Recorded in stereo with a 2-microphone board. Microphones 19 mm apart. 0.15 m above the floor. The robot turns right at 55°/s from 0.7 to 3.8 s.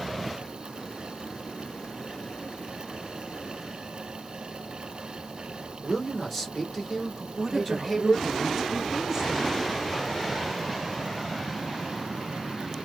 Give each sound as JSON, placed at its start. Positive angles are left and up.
{"t": 5.8, "sound": "a man speaking", "side_deg": 10, "distance_m": 2.5}
{"t": 7.2, "sound": "a woman speaking", "side_deg": -20, "distance_m": 1.1}